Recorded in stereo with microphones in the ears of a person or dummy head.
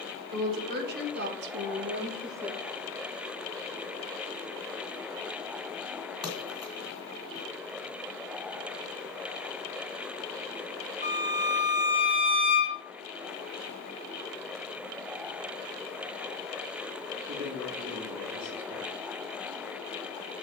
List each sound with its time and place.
0.3 s a woman speaking: 50° right (ahead or behind), 1.5 m; by 2.6 s 5° right (ahead or behind), 0.6 m
6.2 s a splash: centre (ahead or behind), 2.0 m
11.0 s a violin: 35° right (ahead or behind), 1.6 m
17.3 s a man speaking: 75° right (ahead or behind), 1.9 m